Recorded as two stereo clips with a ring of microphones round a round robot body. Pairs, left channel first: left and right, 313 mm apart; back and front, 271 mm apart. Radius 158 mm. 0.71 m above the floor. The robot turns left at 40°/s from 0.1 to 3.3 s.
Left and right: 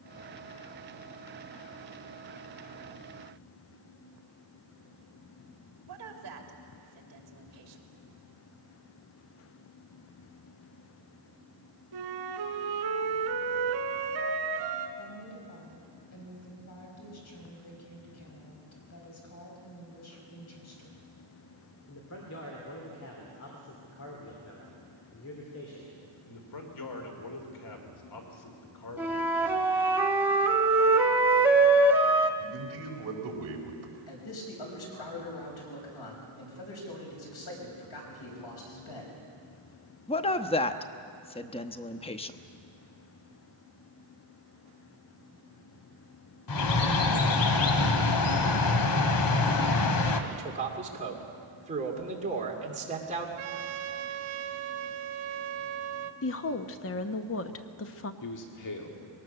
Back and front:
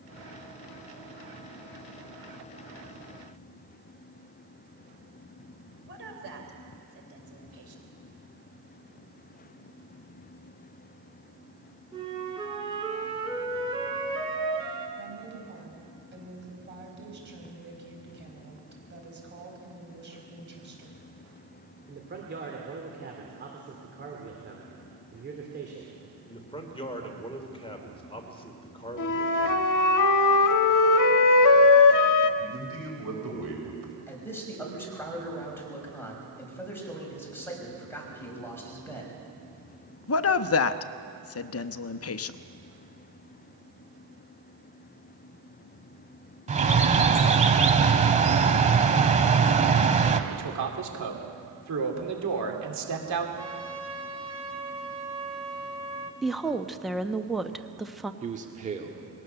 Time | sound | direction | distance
5.9 | a woman speaking | 50° right | 3 m
11.9 | a flute | 75° right | 1.7 m
15.0 | a woman speaking | 50° left | 5 m
21.9 | a man speaking | 50° left | 2.5 m
26.2 | a man speaking | 110° left | 2.5 m
29.0 | a flute | 175° right | 1.1 m
32.4 | a man speaking | 45° right | 4 m
34.1 | a man speaking | 100° left | 5.5 m
40.1 | a woman speaking | 160° left | 0.7 m
46.5 | a bird | 65° left | 1.4 m
50.3 | a man speaking | 25° right | 2.5 m
53.4 | a trumpet | 80° right | 0.8 m
56.2 | a woman speaking | 90° left | 0.9 m
58.2 | a man speaking | 65° left | 1.6 m